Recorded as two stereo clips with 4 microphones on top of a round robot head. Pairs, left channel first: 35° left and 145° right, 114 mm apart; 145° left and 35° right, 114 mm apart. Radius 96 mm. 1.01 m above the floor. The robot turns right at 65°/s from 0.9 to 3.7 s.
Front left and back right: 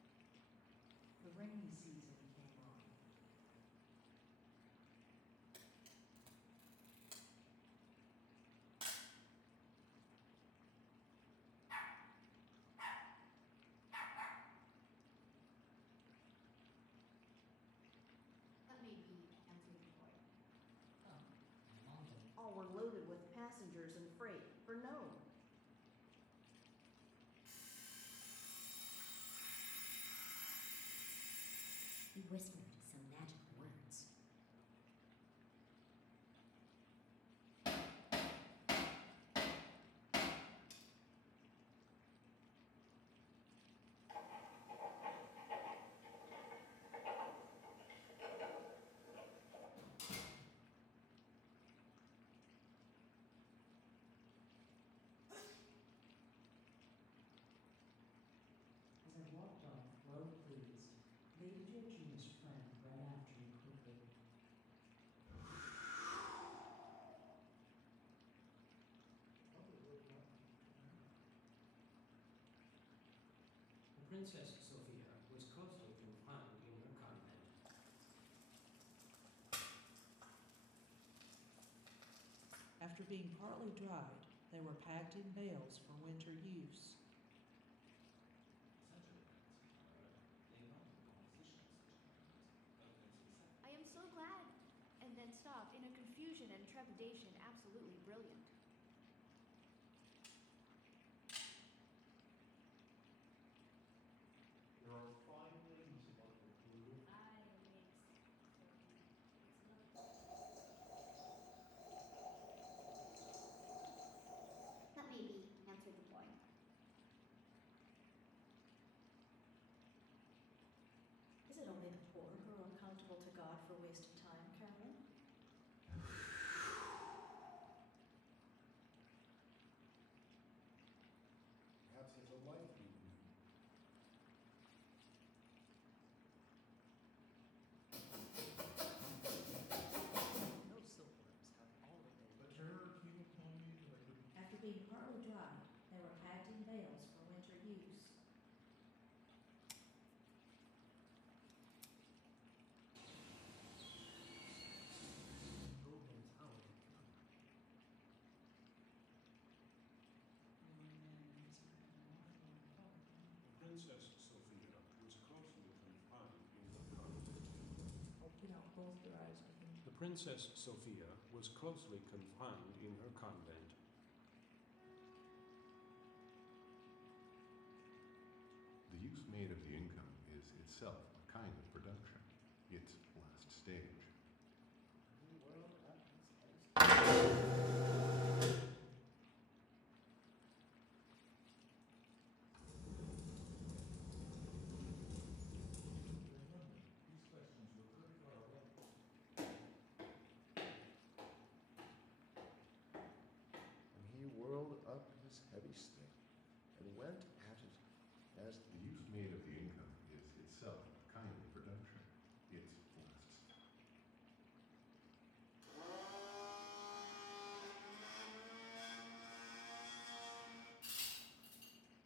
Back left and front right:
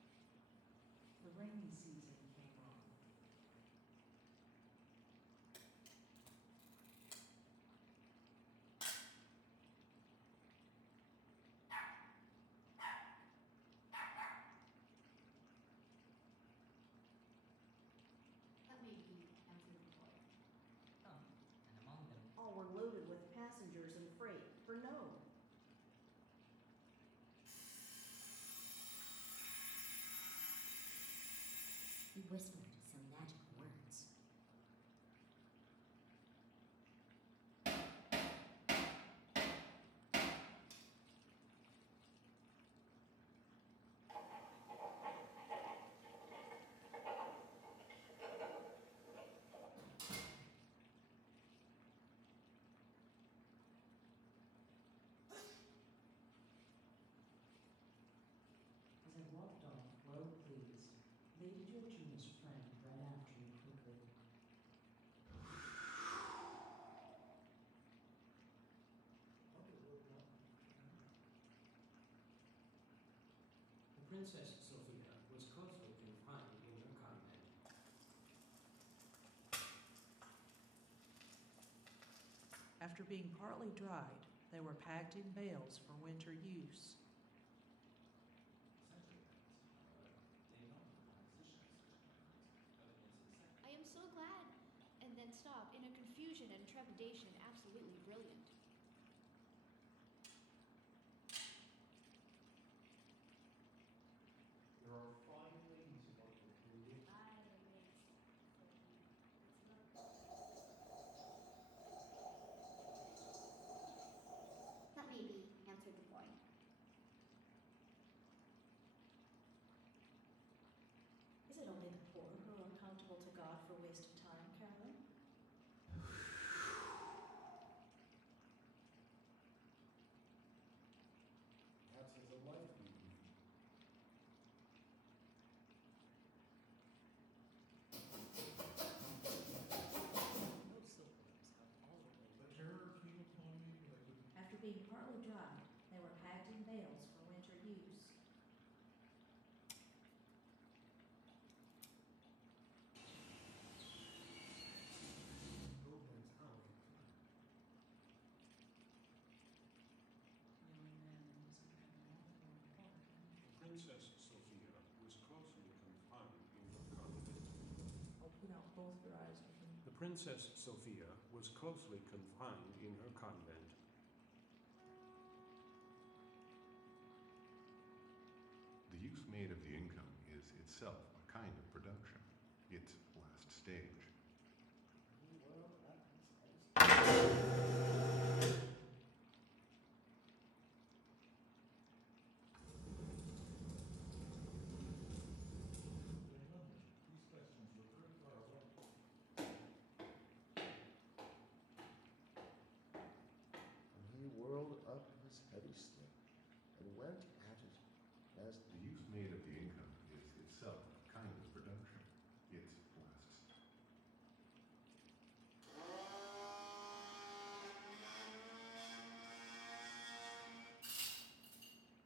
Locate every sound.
1.2 s a woman speaking: 80° right, 1.1 m; by 3.0 s 40° left, 1.1 m
5.5 s a camera shutter: 175° right, 0.6 m
11.7 s a dog barking: 90° left, 3.5 m
18.7 s a woman speaking: 95° left, 3 m
21.0 s a man speaking: 135° right, 1.9 m
22.4 s a woman speaking: 60° right, 0.7 m
27.4 s an alarm clock: 110° left, 2.5 m
32.1 s a woman speaking: 20° left, 1.1 m
37.6 s hammering: 20° right, 0.7 m
40.7 s cutlery clinking: 30° left, 1.7 m
44.1 s writing: 25° left, 1.6 m
49.8 s a door slam: 15° left, 1.4 m
55.3 s a sneeze: 85° right, 1.0 m
59.0 s a woman speaking: 45° left, 3.5 m
65.2 s a whoosh: 65° left, 2 m
69.5 s a man speaking: 15° right, 3.5 m
74.0 s a man speaking: 20° left, 3.5 m
77.7 s frying: 135° right, 0.8 m
82.8 s a woman speaking: 120° right, 0.6 m
88.8 s a man speaking: 15° left, 4 m
93.6 s a woman speaking: 70° right, 0.7 m
100.2 s a camera shutter: 40° right, 1.9 m
104.8 s a man speaking: 10° right, 2 m
107.0 s a woman speaking: 15° left, 1.6 m
109.9 s boiling: 65° left, 4 m
115.0 s a woman speaking: 90° right, 1.4 m
121.5 s a woman speaking: straight ahead, 1.9 m
125.9 s a whoosh: 105° left, 3 m
131.8 s a man speaking: 15° right, 1.9 m
137.9 s sawing: 110° left, 2.5 m
140.7 s a man speaking: 50° right, 0.8 m
142.4 s a man speaking: 20° left, 3.5 m
144.3 s a woman speaking: 70° left, 1.3 m
149.7 s scissors: 125° left, 0.5 m
152.9 s a bird: 165° left, 0.9 m
155.8 s a man speaking: 35° right, 3 m
160.6 s a woman speaking: 40° left, 1.3 m
163.4 s a man speaking: 50° left, 1.7 m
166.6 s a crack: 5° right, 1.1 m
168.2 s a woman speaking: 20° left, 1.4 m
169.8 s a man speaking: 75° left, 0.6 m
174.7 s a flute: 10° left, 3 m
178.9 s a man speaking: 45° left, 0.7 m
185.0 s a man speaking: 110° left, 2 m
186.8 s a drill: 165° left, 0.7 m
192.5 s a crack: 40° left, 1.8 m
196.3 s a man speaking: 25° left, 3 m
198.8 s footsteps: 60° left, 2.5 m
203.9 s a man speaking: 120° left, 0.6 m
208.7 s a man speaking: 35° left, 2.5 m
213.5 s a piano: straight ahead, 2 m
215.6 s a blender: 50° left, 2.5 m
220.8 s a crack: 25° left, 2.5 m